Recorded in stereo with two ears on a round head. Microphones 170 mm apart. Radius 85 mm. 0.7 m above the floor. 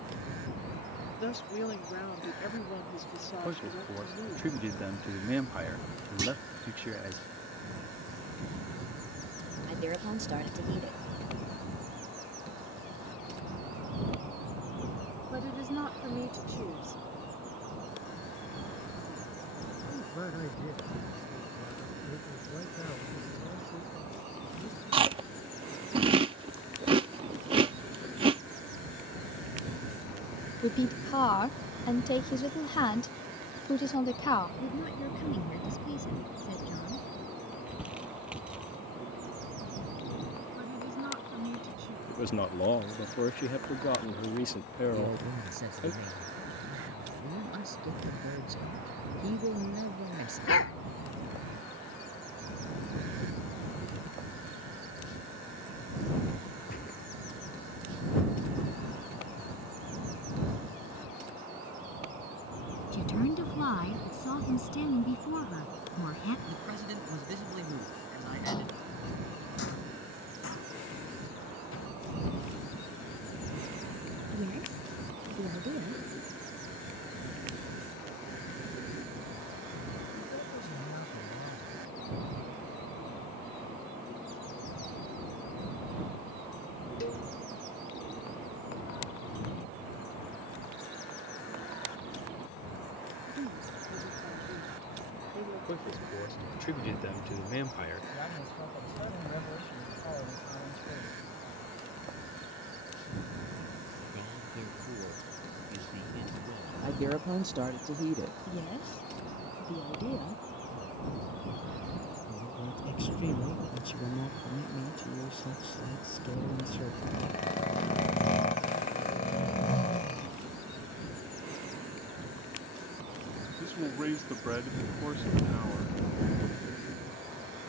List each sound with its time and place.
1.2 s a woman speaking: 60° left (ahead or behind); by 4.4 s 15° left (ahead or behind)
3.4 s a man speaking: 10° right (ahead or behind)
6.2 s a clunk: 20° right (ahead or behind)
9.7 s a woman speaking: 35° right (ahead or behind)
15.3 s a woman speaking: 15° right (ahead or behind)
19.9 s a man speaking: 15° left (ahead or behind)
24.9 s chewing: 30° right (ahead or behind)
30.6 s a woman speaking: 25° left (ahead or behind)
34.6 s a woman speaking: 45° left (ahead or behind)
37.5 s crumpling: 5° right (ahead or behind)
40.6 s a woman speaking: 75° right (ahead or behind)
42.1 s a man speaking: 45° left (ahead or behind)
44.9 s a man speaking: 75° right (ahead or behind)
50.5 s a dog barking: 75° left (ahead or behind)
56.7 s a gunshot: 50° left (ahead or behind)
62.9 s a woman speaking: 75° left (ahead or behind)
66.5 s a man speaking: 80° right
68.5 s footsteps: 20° left (ahead or behind); by 72.0 s 80° left
74.3 s a woman speaking: 40° right (ahead or behind)
80.1 s a man speaking: 80° left
87.0 s a cowbell: 45° left (ahead or behind)
93.3 s a woman speaking: 65° right (ahead or behind)
95.7 s a man speaking: 50° left (ahead or behind)
98.1 s a man speaking: 30° left (ahead or behind)
104.1 s a man speaking: 55° right (ahead or behind)
106.8 s a woman speaking: 20° right (ahead or behind)
108.5 s a woman speaking: 30° left (ahead or behind)
112.3 s a man speaking: 30° left (ahead or behind)
117.0 s a zipper: 40° left (ahead or behind)
123.6 s a man speaking: 10° right (ahead or behind)